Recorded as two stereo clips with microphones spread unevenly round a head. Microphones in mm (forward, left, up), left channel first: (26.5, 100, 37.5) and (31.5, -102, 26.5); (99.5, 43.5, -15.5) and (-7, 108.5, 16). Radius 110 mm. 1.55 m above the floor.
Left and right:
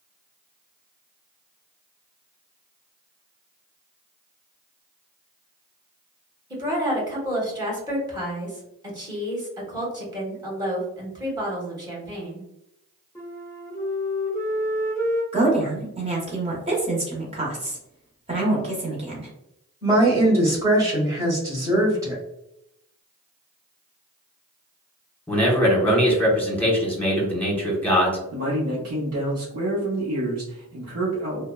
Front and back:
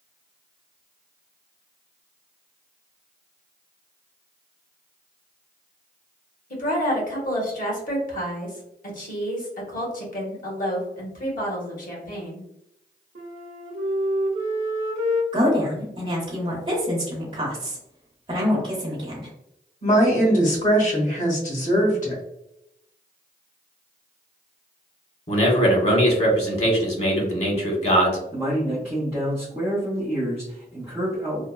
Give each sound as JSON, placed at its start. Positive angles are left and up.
{"t": 6.5, "sound": "a woman speaking", "azimuth_deg": -15, "distance_m": 1.3}
{"t": 13.2, "sound": "a flute", "azimuth_deg": 170, "distance_m": 0.7}
{"t": 15.3, "sound": "a woman speaking", "azimuth_deg": -155, "distance_m": 0.8}
{"t": 19.8, "sound": "a woman speaking", "azimuth_deg": -15, "distance_m": 1.5}
{"t": 25.3, "sound": "a man speaking", "azimuth_deg": 10, "distance_m": 1.2}
{"t": 28.3, "sound": "a man speaking", "azimuth_deg": -120, "distance_m": 0.7}